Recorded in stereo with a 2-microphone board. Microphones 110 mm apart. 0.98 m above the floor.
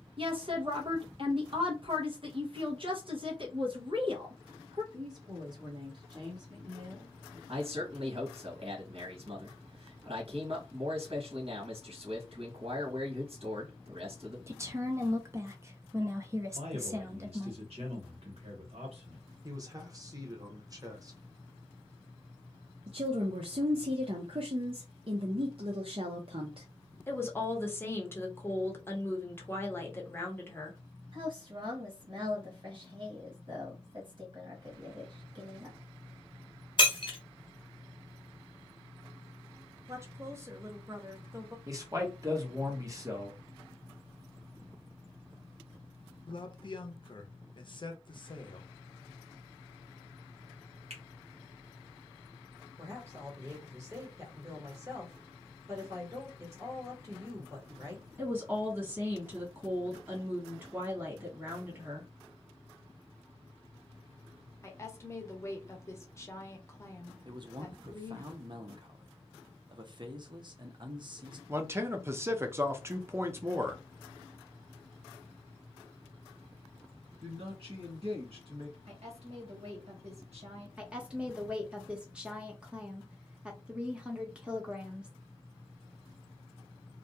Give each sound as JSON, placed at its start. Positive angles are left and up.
{"t": 0.2, "sound": "a woman speaking", "side_deg": -50, "distance_m": 0.6}
{"t": 4.9, "sound": "a woman speaking", "side_deg": -40, "distance_m": 1.4}
{"t": 7.5, "sound": "a man speaking", "side_deg": -60, "distance_m": 1.5}
{"t": 14.5, "sound": "a woman speaking", "side_deg": -25, "distance_m": 0.5}
{"t": 16.5, "sound": "a man speaking", "side_deg": -65, "distance_m": 1.3}
{"t": 19.4, "sound": "a man speaking", "side_deg": -35, "distance_m": 0.8}
{"t": 22.9, "sound": "a woman speaking", "side_deg": -55, "distance_m": 0.5}
{"t": 27.1, "sound": "a woman speaking", "side_deg": 20, "distance_m": 0.8}
{"t": 31.1, "sound": "a woman speaking", "side_deg": -45, "distance_m": 1.1}
{"t": 36.8, "sound": "breaking glass", "side_deg": 50, "distance_m": 0.9}
{"t": 39.9, "sound": "a woman speaking", "side_deg": -25, "distance_m": 0.6}
{"t": 41.7, "sound": "a man speaking", "side_deg": -30, "distance_m": 0.9}
{"t": 46.3, "sound": "a man speaking", "side_deg": 45, "distance_m": 0.6}
{"t": 50.9, "sound": "a finger snap", "side_deg": -65, "distance_m": 0.8}
{"t": 52.8, "sound": "a woman speaking", "side_deg": -25, "distance_m": 1.4}
{"t": 58.2, "sound": "a woman speaking", "side_deg": -20, "distance_m": 1.6}
{"t": 64.6, "sound": "a woman speaking", "side_deg": 25, "distance_m": 0.7}
{"t": 67.2, "sound": "a man speaking", "side_deg": -45, "distance_m": 0.5}
{"t": 71.5, "sound": "a man speaking", "side_deg": -25, "distance_m": 0.5}
{"t": 77.2, "sound": "a man speaking", "side_deg": -60, "distance_m": 1.6}
{"t": 78.9, "sound": "a woman speaking", "side_deg": -70, "distance_m": 1.3}
{"t": 80.8, "sound": "a woman speaking", "side_deg": -10, "distance_m": 0.5}